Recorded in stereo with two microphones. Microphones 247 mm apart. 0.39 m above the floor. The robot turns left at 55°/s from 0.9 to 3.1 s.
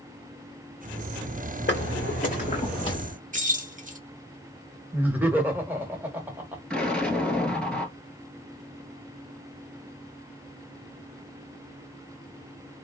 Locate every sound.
1.7 s footsteps: 45° left (ahead or behind), 1.2 m; by 3.0 s 15° left (ahead or behind), 1.5 m
3.3 s keys jangling: 35° right (ahead or behind), 0.6 m
4.9 s laughter: 10° right (ahead or behind), 0.9 m
6.7 s an explosion: 5° left (ahead or behind), 1.2 m